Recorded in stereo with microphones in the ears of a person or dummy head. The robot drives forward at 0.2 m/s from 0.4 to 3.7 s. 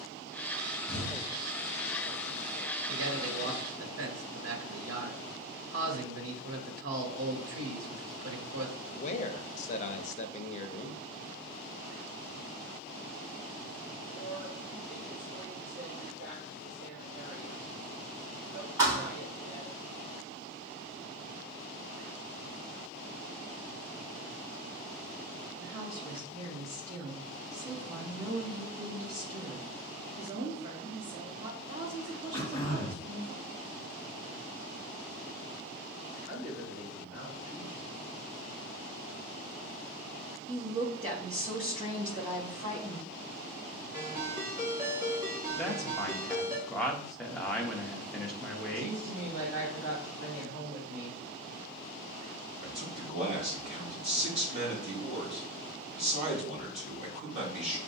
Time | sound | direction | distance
0.9 | an explosion | 5° left (ahead or behind) | 1.9 m
2.9 | a man speaking | 85° right | 1.2 m
8.9 | a man speaking | 40° left (ahead or behind) | 0.5 m
14.1 | a woman speaking | 45° right (ahead or behind) | 2 m
18.8 | a thud | 15° right (ahead or behind) | 1.5 m
25.6 | a woman speaking | 10° right (ahead or behind) | 2.0 m
30.2 | a woman speaking | 15° right (ahead or behind) | 1.8 m
32.3 | throat clearing | 20° left (ahead or behind) | 1.8 m
36.3 | a man speaking | 40° right (ahead or behind) | 2.5 m
40.5 | a woman speaking | 30° right (ahead or behind) | 1.5 m
43.9 | a ringtone | 20° right (ahead or behind) | 2 m
45.6 | a man speaking | 5° left (ahead or behind) | 0.8 m
48.8 | a woman speaking | 65° right (ahead or behind) | 1.5 m
52.6 | a man speaking | 35° right (ahead or behind) | 2.5 m